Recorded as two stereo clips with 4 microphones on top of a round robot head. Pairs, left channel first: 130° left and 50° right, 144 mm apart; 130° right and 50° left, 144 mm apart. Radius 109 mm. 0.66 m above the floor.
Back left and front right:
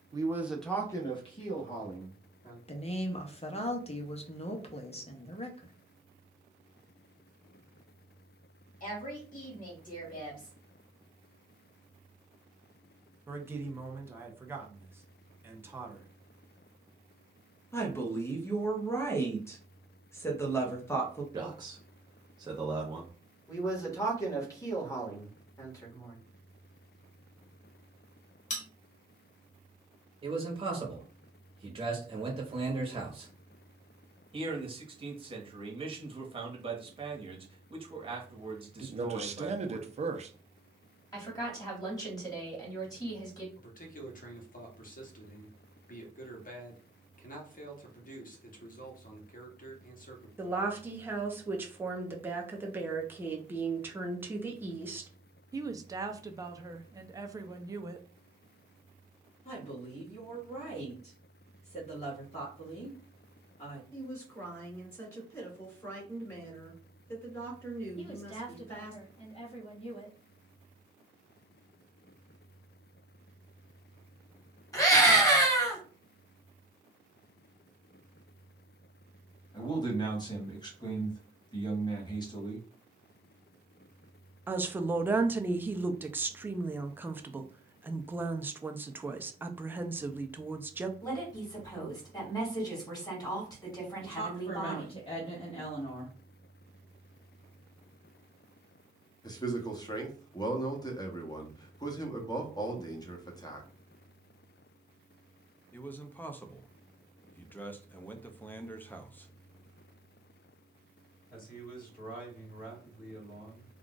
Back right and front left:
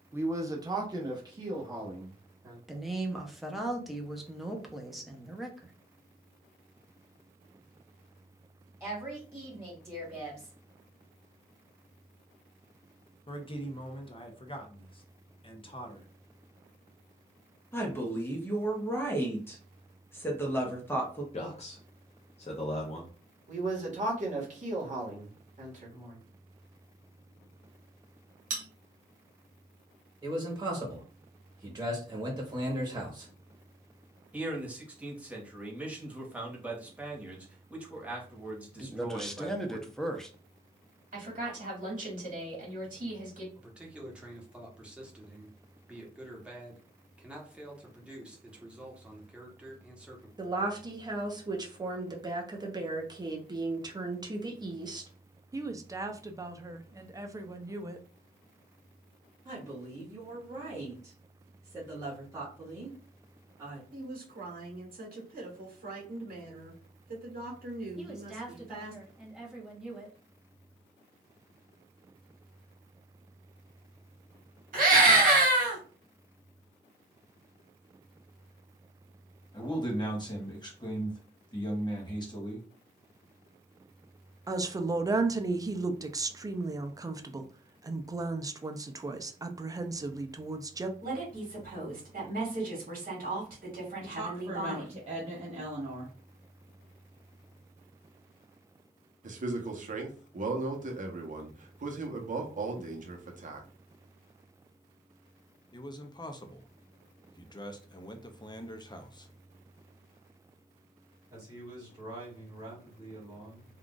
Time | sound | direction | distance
0.1 | a man speaking | 15° right | 0.8 m
2.7 | a woman speaking | 140° left | 0.8 m
8.8 | a woman speaking | 120° left | 1.7 m
13.3 | a man speaking | 115° right | 0.8 m
17.7 | a woman speaking | 175° left | 1.0 m
21.3 | a man speaking | 105° right | 0.7 m
23.5 | a man speaking | 65° left | 1.6 m
28.5 | a bell | 90° left | 0.9 m
30.2 | a man speaking | 10° right | 1.1 m
34.3 | a man speaking | 25° right | 1.3 m
38.8 | a man speaking | 45° right | 0.7 m
41.1 | a woman speaking | 70° left | 2 m
43.5 | a man speaking | 130° left | 1.0 m
50.4 | a woman speaking | 15° left | 0.9 m
55.5 | a woman speaking | straight ahead | 0.6 m
59.5 | a woman speaking | 110° left | 1.6 m
63.9 | a woman speaking | 60° left | 2 m
68.0 | a woman speaking | 135° left | 1.3 m
74.7 | a scream | 65° left | 1.8 m
79.5 | a man speaking | straight behind | 1.3 m
84.5 | a woman speaking | 15° left | 0.5 m
91.0 | a woman speaking | 65° left | 1.9 m
94.0 | a woman speaking | 85° left | 1.0 m
99.2 | a man speaking | 70° left | 0.9 m
105.7 | a man speaking | 160° right | 0.6 m
111.3 | a man speaking | 115° left | 2.0 m